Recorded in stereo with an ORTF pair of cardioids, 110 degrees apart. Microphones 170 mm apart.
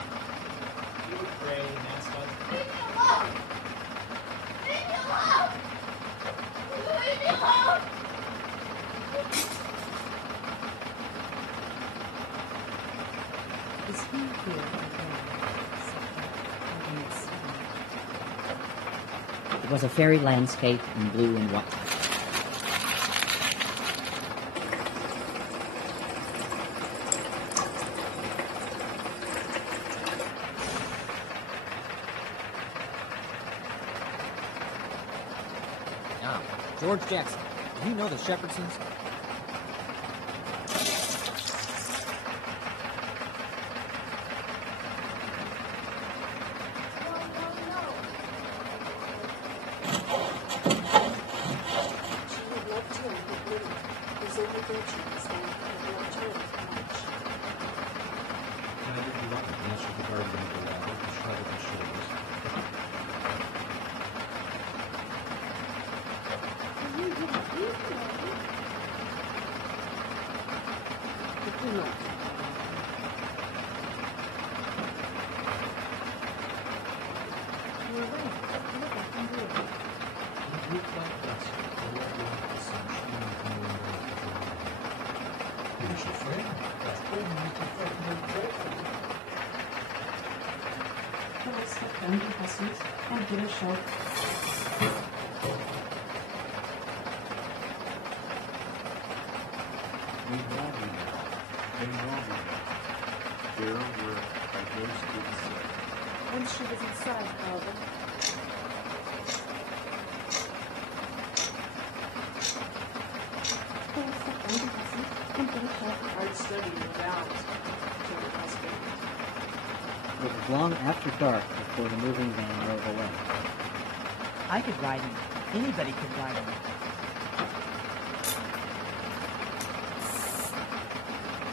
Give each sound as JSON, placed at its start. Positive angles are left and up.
{"t": 1.1, "sound": "a man speaking", "azimuth_deg": 65, "distance_m": 9.0}
{"t": 2.5, "sound": "a shout", "azimuth_deg": 65, "distance_m": 3.5}
{"t": 9.3, "sound": "breaking glass", "azimuth_deg": 55, "distance_m": 7.5}
{"t": 13.9, "sound": "a woman speaking", "azimuth_deg": 60, "distance_m": 1.5}
{"t": 19.6, "sound": "a man speaking", "azimuth_deg": 40, "distance_m": 0.5}
{"t": 21.7, "sound": "crumpling", "azimuth_deg": -10, "distance_m": 0.9}
{"t": 24.6, "sound": "a running tap", "azimuth_deg": 50, "distance_m": 1.7}
{"t": 30.6, "sound": "an explosion", "azimuth_deg": 40, "distance_m": 1.0}
{"t": 36.2, "sound": "a man speaking", "azimuth_deg": 25, "distance_m": 0.6}
{"t": 40.7, "sound": "a crack", "azimuth_deg": 40, "distance_m": 1.4}
{"t": 47.0, "sound": "a woman speaking", "azimuth_deg": 65, "distance_m": 9.0}
{"t": 49.8, "sound": "sawing", "azimuth_deg": -30, "distance_m": 0.7}
{"t": 52.3, "sound": "a woman speaking", "azimuth_deg": 55, "distance_m": 3.5}
{"t": 58.9, "sound": "a man speaking", "azimuth_deg": 55, "distance_m": 8.5}
{"t": 66.8, "sound": "a woman speaking", "azimuth_deg": 55, "distance_m": 3.0}
{"t": 71.5, "sound": "a man speaking", "azimuth_deg": 65, "distance_m": 2.0}
{"t": 77.9, "sound": "a woman speaking", "azimuth_deg": 65, "distance_m": 1.6}
{"t": 80.4, "sound": "a man speaking", "azimuth_deg": 55, "distance_m": 8.0}
{"t": 85.8, "sound": "a man speaking", "azimuth_deg": 55, "distance_m": 5.5}
{"t": 87.1, "sound": "a man speaking", "azimuth_deg": 60, "distance_m": 6.0}
{"t": 91.5, "sound": "a woman speaking", "azimuth_deg": 60, "distance_m": 9.0}
{"t": 93.9, "sound": "dishes clattering", "azimuth_deg": 45, "distance_m": 3.5}
{"t": 100.2, "sound": "a man speaking", "azimuth_deg": 70, "distance_m": 3.0}
{"t": 106.3, "sound": "a woman speaking", "azimuth_deg": 65, "distance_m": 4.0}
{"t": 108.2, "sound": "ticking", "azimuth_deg": 45, "distance_m": 3.5}
{"t": 114.0, "sound": "a woman speaking", "azimuth_deg": 65, "distance_m": 3.5}
{"t": 116.1, "sound": "a woman speaking", "azimuth_deg": 70, "distance_m": 4.5}
{"t": 120.2, "sound": "a man speaking", "azimuth_deg": 35, "distance_m": 1.3}
{"t": 124.5, "sound": "a man speaking", "azimuth_deg": 5, "distance_m": 1.3}
{"t": 128.2, "sound": "a camera shutter", "azimuth_deg": 65, "distance_m": 7.5}
{"t": 130.0, "sound": "a hiss", "azimuth_deg": 65, "distance_m": 8.0}